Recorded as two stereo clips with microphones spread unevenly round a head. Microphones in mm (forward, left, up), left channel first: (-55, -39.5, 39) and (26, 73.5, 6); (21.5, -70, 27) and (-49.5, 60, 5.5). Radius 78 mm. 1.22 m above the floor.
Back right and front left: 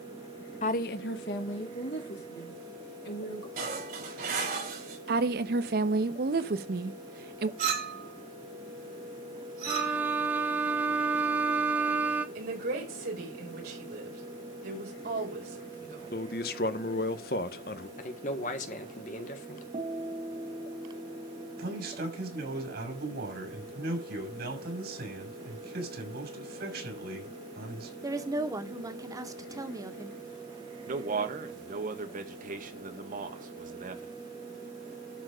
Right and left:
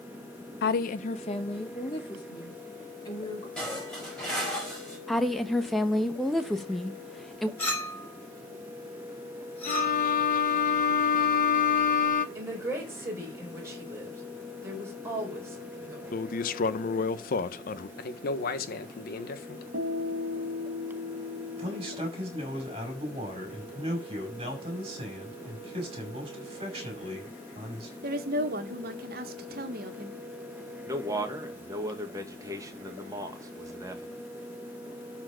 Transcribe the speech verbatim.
Hattie and her family will live with me, and we were Hattie and her family will live with me, and in the great city in which he lived, there was always something going on. Though the Astronomer Royal thought under I think no wise man can be indifferent. Tony stuck his nose out of the water, and Pinocchio knelt on the sand and kissed him most affectionately on his... There is no one whom I can ask to tell me of him. No water and no other vegetation than the moss was in heaven.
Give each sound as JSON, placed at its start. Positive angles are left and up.
{"t": 0.6, "sound": "a woman speaking", "azimuth_deg": -75, "distance_m": 0.6}
{"t": 3.6, "sound": "dishes clattering", "azimuth_deg": 25, "distance_m": 5.0}
{"t": 5.1, "sound": "a woman speaking", "azimuth_deg": 25, "distance_m": 0.9}
{"t": 7.6, "sound": "a clink", "azimuth_deg": 15, "distance_m": 4.5}
{"t": 9.7, "sound": "a violin", "azimuth_deg": -30, "distance_m": 0.8}
{"t": 12.3, "sound": "a woman speaking", "azimuth_deg": 45, "distance_m": 4.5}
{"t": 16.1, "sound": "a man speaking", "azimuth_deg": -95, "distance_m": 0.8}
{"t": 18.0, "sound": "a man speaking", "azimuth_deg": -85, "distance_m": 1.5}
{"t": 19.7, "sound": "a guitar", "azimuth_deg": 100, "distance_m": 1.9}
{"t": 21.6, "sound": "a man speaking", "azimuth_deg": 60, "distance_m": 6.0}
{"t": 28.0, "sound": "a woman speaking", "azimuth_deg": 115, "distance_m": 1.7}
{"t": 30.9, "sound": "a man speaking", "azimuth_deg": 55, "distance_m": 1.9}